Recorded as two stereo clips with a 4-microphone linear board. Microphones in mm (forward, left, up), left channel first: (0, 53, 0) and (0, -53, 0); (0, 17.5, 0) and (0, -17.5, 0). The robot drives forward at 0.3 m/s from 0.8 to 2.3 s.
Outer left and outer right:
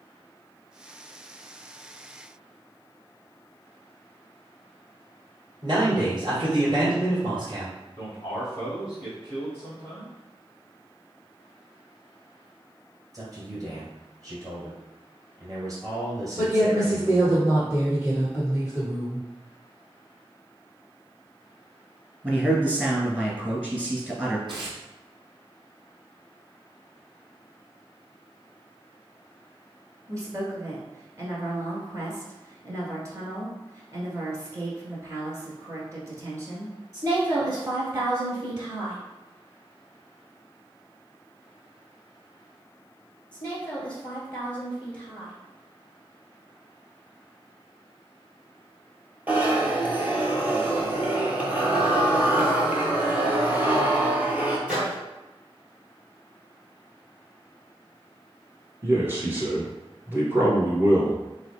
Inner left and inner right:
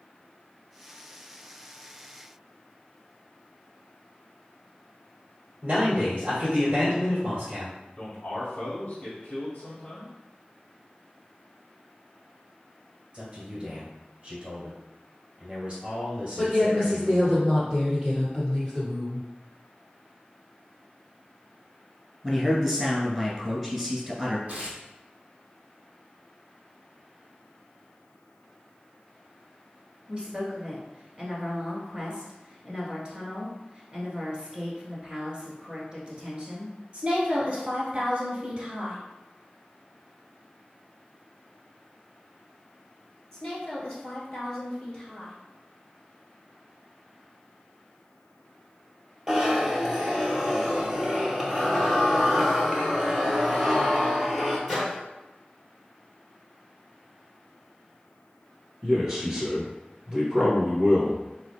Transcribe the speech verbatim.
Nine days after the abandonment of Moscow. Don't our foes get killed sometime? It's up to you, Dan, she told him. And there was all this... But yet Missus Dale did not dare to get up and leave the room. When he heard the sound of my approach, he ceased to utter. We spoke of it, and of our long quest, and of our tunnel, and of our escape from the Palace of Corrective Detention. Snakeville is five thousand feet high. Snakeville is five thousand feet high. Yes, he said. They probably will.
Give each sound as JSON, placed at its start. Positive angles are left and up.
{"t": 5.6, "sound": "a man speaking", "side_deg": -45, "distance_m": 1.7}
{"t": 8.0, "sound": "a man speaking", "side_deg": 25, "distance_m": 1.8}
{"t": 13.1, "sound": "a man speaking", "side_deg": -35, "distance_m": 1.7}
{"t": 16.4, "sound": "a woman speaking", "side_deg": -20, "distance_m": 2.0}
{"t": 22.2, "sound": "a man speaking", "side_deg": -15, "distance_m": 1.1}
{"t": 24.5, "sound": "tearing paper", "side_deg": -50, "distance_m": 1.4}
{"t": 30.1, "sound": "a woman speaking", "side_deg": -30, "distance_m": 1.2}
{"t": 36.9, "sound": "a woman speaking", "side_deg": -30, "distance_m": 1.4}
{"t": 43.3, "sound": "a woman speaking", "side_deg": 15, "distance_m": 1.9}
{"t": 49.3, "sound": "a zipper", "side_deg": -15, "distance_m": 0.8}
{"t": 54.7, "sound": "a microwave", "side_deg": -10, "distance_m": 1.6}
{"t": 58.8, "sound": "a man speaking", "side_deg": -20, "distance_m": 1.4}